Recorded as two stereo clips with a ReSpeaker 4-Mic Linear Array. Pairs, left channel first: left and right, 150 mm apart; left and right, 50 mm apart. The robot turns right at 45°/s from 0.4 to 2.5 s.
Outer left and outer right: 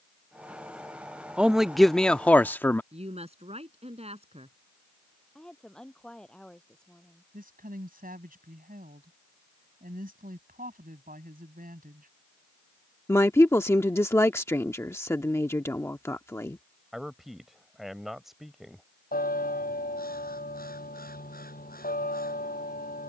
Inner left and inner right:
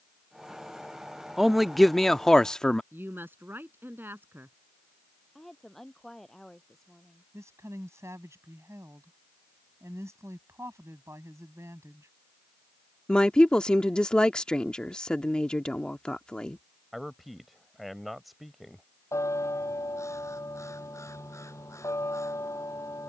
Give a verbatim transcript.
Only give me a horse for my... You must write and ask her. I had some unquiet hours this morning. This cunning savage beheld, and instantly profited by his advantage. My people seem to dislike strangers, said the major domo thoughtfully. I repeat, I am not speaking.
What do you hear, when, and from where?
1.4 s a man speaking: 5° right (ahead or behind); by 2.8 s 10° left (ahead or behind)
2.9 s a woman speaking: 45° right (ahead or behind)
5.3 s a woman speaking: 5° left (ahead or behind)
7.3 s a woman speaking: 70° right (ahead or behind)
13.1 s a woman speaking: 15° left (ahead or behind)
16.9 s a man speaking: centre (ahead or behind)
19.1 s a bell: 75° left (ahead or behind)